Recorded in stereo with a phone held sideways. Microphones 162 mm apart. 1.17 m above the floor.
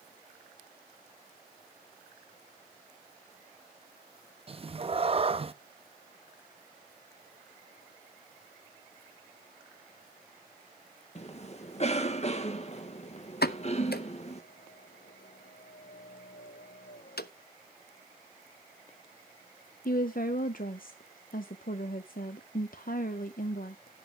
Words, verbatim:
He was very well dressed, as the porter had said, entirely in black.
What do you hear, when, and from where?
4.5 s a cat meowing: 40° right (ahead or behind), 0.6 m
11.2 s a cough: 45° left (ahead or behind), 1.4 m
13.4 s a pop: 80° left, 0.6 m
19.9 s a woman speaking: 60° left (ahead or behind), 0.6 m